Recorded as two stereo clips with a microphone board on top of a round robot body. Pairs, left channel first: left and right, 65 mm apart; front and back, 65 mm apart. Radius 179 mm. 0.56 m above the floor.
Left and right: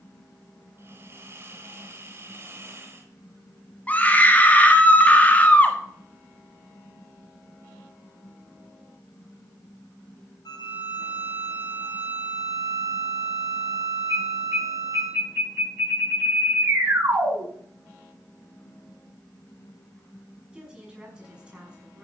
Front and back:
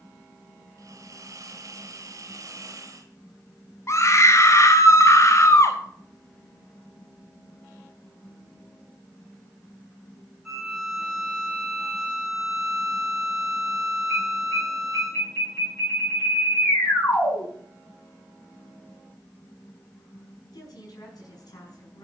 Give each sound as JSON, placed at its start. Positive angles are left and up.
{"t": 0.8, "sound": "a hiss", "azimuth_deg": -145, "distance_m": 3.0}
{"t": 3.9, "sound": "a scream", "azimuth_deg": 30, "distance_m": 1.6}
{"t": 10.4, "sound": "a violin", "azimuth_deg": 95, "distance_m": 5.0}
{"t": 14.1, "sound": "an alarm", "azimuth_deg": -40, "distance_m": 8.0}
{"t": 20.5, "sound": "a woman speaking", "azimuth_deg": -15, "distance_m": 6.0}